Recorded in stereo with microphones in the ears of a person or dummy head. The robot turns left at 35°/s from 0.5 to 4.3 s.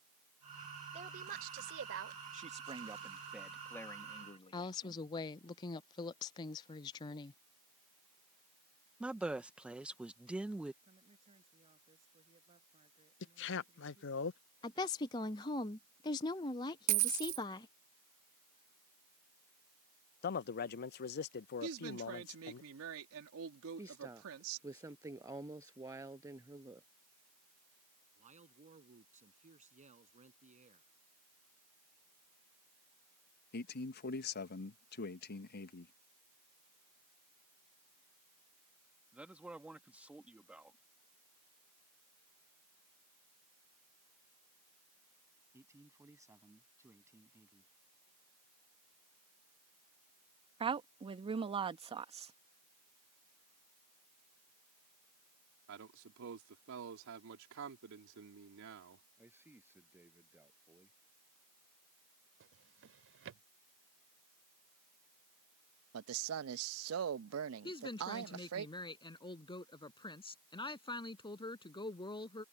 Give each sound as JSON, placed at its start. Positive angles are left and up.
{"t": 0.9, "sound": "a woman speaking", "azimuth_deg": -35}
{"t": 2.3, "sound": "a man speaking", "azimuth_deg": -135}
{"t": 4.5, "sound": "a woman speaking", "side_deg": 30}
{"t": 9.0, "sound": "a woman speaking", "side_deg": -10}
{"t": 10.8, "sound": "a woman speaking", "side_deg": -40}
{"t": 13.2, "sound": "a woman speaking", "side_deg": 60}
{"t": 14.6, "sound": "a woman speaking", "side_deg": 25}
{"t": 16.9, "sound": "a dropped coin", "side_deg": -55}
{"t": 20.2, "sound": "a man speaking", "side_deg": 45}
{"t": 21.6, "sound": "a woman speaking", "side_deg": -75}
{"t": 23.8, "sound": "a woman speaking", "side_deg": -25}
{"t": 28.2, "sound": "a man speaking", "side_deg": -45}
{"t": 33.5, "sound": "a man speaking", "side_deg": 45}
{"t": 39.1, "sound": "a man speaking", "side_deg": -10}
{"t": 45.5, "sound": "a man speaking", "side_deg": -20}
{"t": 50.6, "sound": "a woman speaking", "side_deg": -35}
{"t": 55.7, "sound": "a man speaking", "side_deg": -75}
{"t": 59.2, "sound": "a man speaking", "side_deg": -15}
{"t": 62.4, "sound": "a drawer", "side_deg": -65}
{"t": 65.9, "sound": "a man speaking", "side_deg": -80}
{"t": 67.7, "sound": "a woman speaking", "side_deg": 20}